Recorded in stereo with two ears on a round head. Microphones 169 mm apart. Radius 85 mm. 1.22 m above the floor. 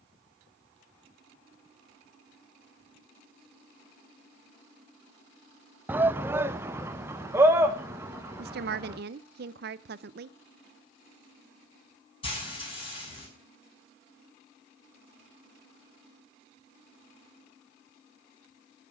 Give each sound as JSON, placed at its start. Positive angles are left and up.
{"t": 5.9, "sound": "a shout", "side_deg": -10, "distance_m": 0.6}
{"t": 8.4, "sound": "a woman speaking", "side_deg": -55, "distance_m": 0.6}
{"t": 12.2, "sound": "frying", "side_deg": 30, "distance_m": 7.5}